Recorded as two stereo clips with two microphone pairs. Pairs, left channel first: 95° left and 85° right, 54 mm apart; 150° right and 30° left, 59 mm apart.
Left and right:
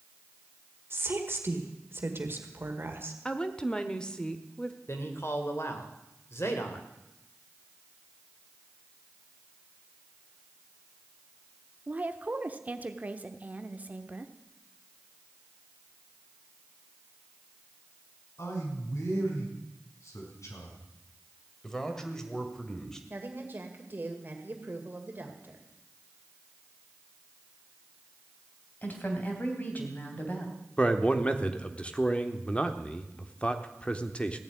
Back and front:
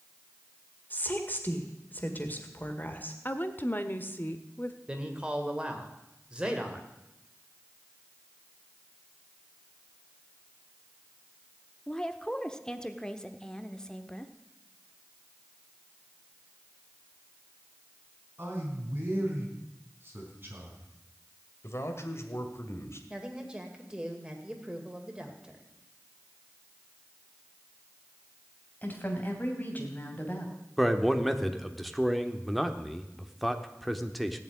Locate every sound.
0.9 s a woman speaking: 105° right, 1.9 m
3.2 s a woman speaking: 160° left, 1.1 m
4.9 s a man speaking: 95° left, 2 m
11.9 s a woman speaking: 95° right, 0.9 m
18.4 s a man speaking: 80° left, 4.5 m
21.6 s a man speaking: 170° left, 2 m
23.1 s a woman speaking: 45° right, 2 m
28.8 s a woman speaking: 145° left, 3 m
30.8 s a man speaking: 120° left, 1.0 m